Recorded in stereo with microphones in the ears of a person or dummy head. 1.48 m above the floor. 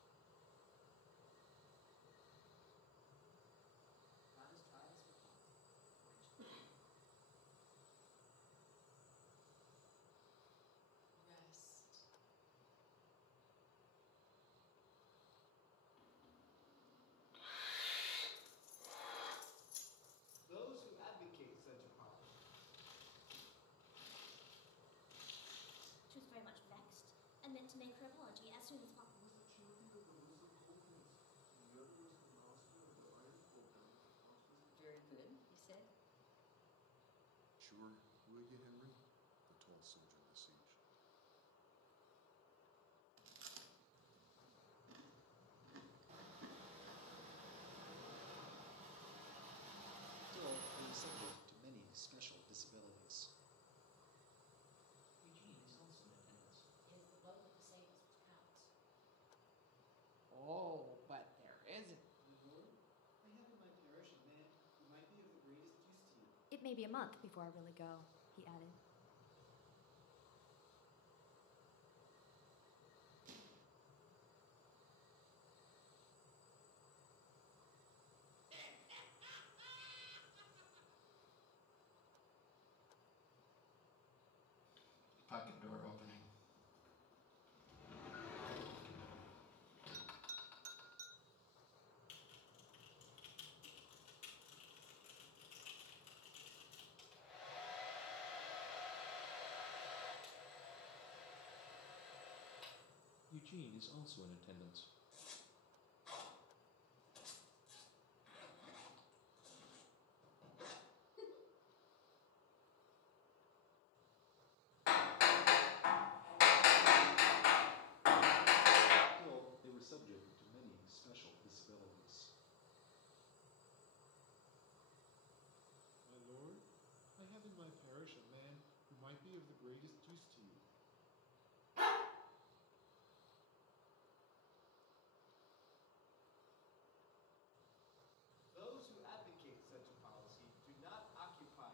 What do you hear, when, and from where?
4.3 s a man speaking: 20° left (ahead or behind), 1.9 m; by 6.3 s 5° right (ahead or behind), 2.5 m
6.4 s a cough: 80° right, 1.1 m
11.1 s a woman speaking: 15° left (ahead or behind), 5.5 m
16.0 s breathing: 5° left (ahead or behind), 3 m
18.4 s keys jangling: 75° left (ahead or behind), 1.9 m
20.5 s a man speaking: 55° left (ahead or behind), 2 m
22.2 s crumpling: 25° left (ahead or behind), 3 m
26.1 s a woman speaking: 30° left (ahead or behind), 1.6 m
29.1 s a man speaking: 80° right, 3 m
34.7 s a woman speaking: 25° left (ahead or behind), 1.6 m
37.6 s a man speaking: 70° right (ahead or behind), 0.6 m
43.2 s chewing: 65° right (ahead or behind), 0.6 m
46.1 s a squeak: 35° right (ahead or behind), 0.7 m
50.3 s a man speaking: 55° right (ahead or behind), 0.9 m
55.2 s a man speaking: 30° left (ahead or behind), 2.5 m
56.9 s a woman speaking: 25° right (ahead or behind), 5 m
60.3 s a woman speaking: 35° right (ahead or behind), 0.6 m
62.2 s a man speaking: 55° right (ahead or behind), 2.5 m
66.5 s a woman speaking: 45° left (ahead or behind), 0.6 m
73.2 s an explosion: 50° right (ahead or behind), 0.7 m
78.5 s laughter: 35° right (ahead or behind), 2.5 m
84.7 s a sliding door: 15° left (ahead or behind), 1.0 m
89.9 s a bell: 65° right (ahead or behind), 0.7 m
92.1 s typing on a keyboard: 45° left (ahead or behind), 1.7 m
97.0 s a hair dryer: 5° left (ahead or behind), 1.7 m
103.3 s a man speaking: 45° left (ahead or behind), 0.7 m
105.1 s a zipper: centre (ahead or behind), 3 m
111.2 s a giggle: 20° left (ahead or behind), 4.5 m
114.9 s hammering: 50° left (ahead or behind), 0.9 m
119.2 s a man speaking: 30° left (ahead or behind), 1.1 m
126.0 s a man speaking: 25° right (ahead or behind), 0.8 m
131.8 s a dog barking: 45° right (ahead or behind), 3 m
138.5 s a man speaking: 5° left (ahead or behind), 3 m